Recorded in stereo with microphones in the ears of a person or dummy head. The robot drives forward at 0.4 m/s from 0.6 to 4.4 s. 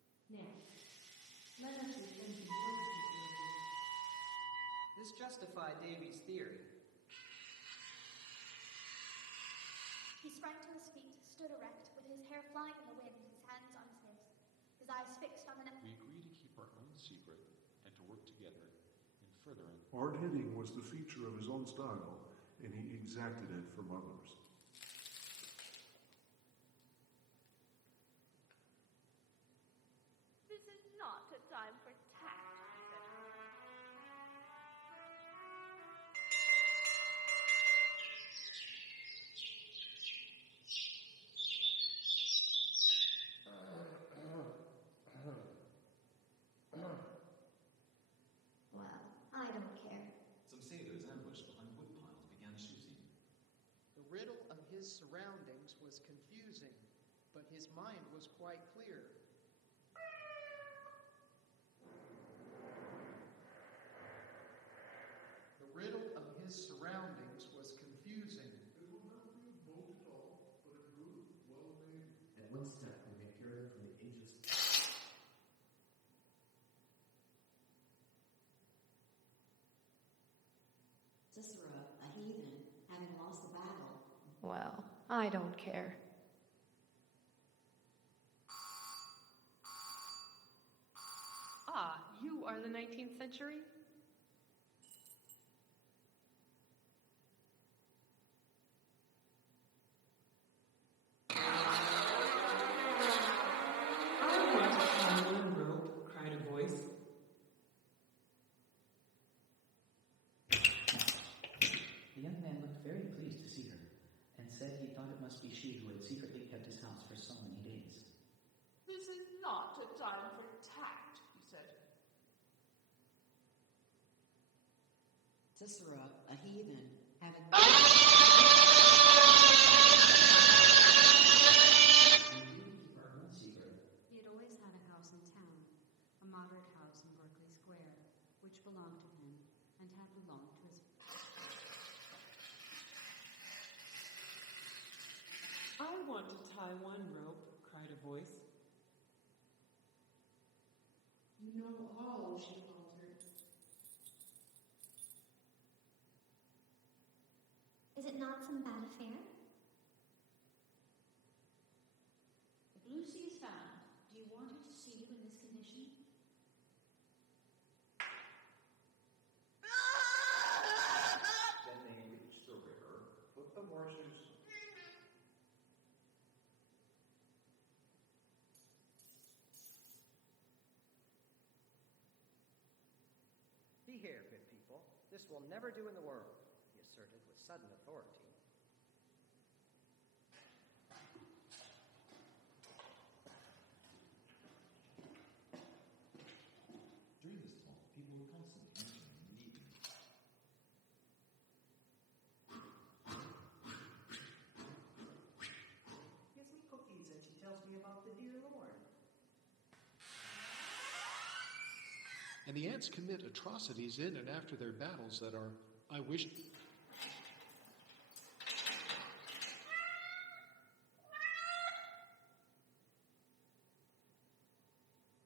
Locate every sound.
0.3 s a woman speaking: 55° left (ahead or behind), 1.4 m; by 3.5 s 70° left (ahead or behind), 1.3 m
2.5 s a trumpet: 15° right (ahead or behind), 1.6 m; by 4.9 s 20° right (ahead or behind), 1.1 m
5.0 s a man speaking: 70° right (ahead or behind), 1.3 m
7.1 s cutlery clinking: 30° right (ahead or behind), 0.9 m
10.2 s a woman speaking: 65° right (ahead or behind), 1.3 m
15.8 s a man speaking: 35° right (ahead or behind), 1.0 m
19.9 s a man speaking: 45° right (ahead or behind), 1.1 m
24.4 s a crack: 45° left (ahead or behind), 0.8 m
30.5 s a woman speaking: 15° right (ahead or behind), 0.6 m
32.1 s a trumpet: 75° left (ahead or behind), 3.5 m
36.1 s an alarm: 45° right (ahead or behind), 2 m
38.0 s a bird: 35° left (ahead or behind), 3 m
43.5 s a cough: 20° left (ahead or behind), 0.6 m
48.7 s a woman speaking: 60° left (ahead or behind), 1.1 m
50.5 s a man speaking: centre (ahead or behind), 2 m
54.0 s a woman speaking: 70° right (ahead or behind), 0.7 m
60.0 s a cat meowing: 5° right (ahead or behind), 2 m
61.8 s breathing: 20° left (ahead or behind), 3 m
65.6 s a woman speaking: 70° right (ahead or behind), 2 m
68.7 s a man speaking: 5° left (ahead or behind), 3 m
72.4 s a man speaking: 90° left, 3 m
74.4 s tearing paper: 50° left (ahead or behind), 1.2 m
81.3 s a woman speaking: 65° left (ahead or behind), 2.5 m
84.4 s a woman speaking: 5° right (ahead or behind), 0.6 m
88.5 s a doorbell: 10° left (ahead or behind), 1.2 m
91.7 s a woman speaking: 5° right (ahead or behind), 0.7 m
94.8 s keys jangling: 45° right (ahead or behind), 1.5 m
101.3 s a zipper: 65° right (ahead or behind), 1.8 m
104.2 s a woman speaking: 10° left (ahead or behind), 3 m
110.5 s a pop: 40° left (ahead or behind), 0.7 m
112.2 s a man speaking: 25° right (ahead or behind), 1.4 m
118.9 s a woman speaking: 20° left (ahead or behind), 1.0 m
125.6 s a woman speaking: 40° left (ahead or behind), 0.9 m
127.5 s a scream: 40° right (ahead or behind), 0.8 m
132.3 s a man speaking: 60° left (ahead or behind), 4 m
134.1 s a woman speaking: 65° left (ahead or behind), 0.8 m
141.0 s tearing paper: 15° left (ahead or behind), 1.4 m
145.8 s a woman speaking: 25° left (ahead or behind), 0.8 m
151.4 s a woman speaking: 85° left, 3.5 m
153.2 s keys jangling: 55° right (ahead or behind), 0.8 m
158.0 s a woman speaking: 80° right, 1.9 m
162.8 s a woman speaking: centre (ahead or behind), 1.3 m
168.0 s a clap: 50° right (ahead or behind), 1.4 m
169.6 s crying: 65° right (ahead or behind), 0.7 m
171.6 s a man speaking: 15° right (ahead or behind), 4.5 m
174.4 s a child speaking: 65° left (ahead or behind), 1.6 m
178.5 s a dropped coin: 20° right (ahead or behind), 5 m
183.9 s a man speaking: 15° right (ahead or behind), 0.7 m
190.3 s footsteps: 35° right (ahead or behind), 4.5 m; by 197.0 s 20° left (ahead or behind), 2 m
197.2 s a man speaking: 45° left (ahead or behind), 1.2 m
198.8 s tape being pulled: 75° left (ahead or behind), 1.7 m
202.5 s a whoosh: 60° left (ahead or behind), 1.7 m
206.3 s a man speaking: 10° left (ahead or behind), 3.5 m
209.7 s a squeak: centre (ahead or behind), 0.9 m
212.5 s a man speaking: 35° right (ahead or behind), 0.5 m
216.3 s keys jangling: 60° left (ahead or behind), 1.4 m
219.7 s a cat meowing: 55° right (ahead or behind), 2 m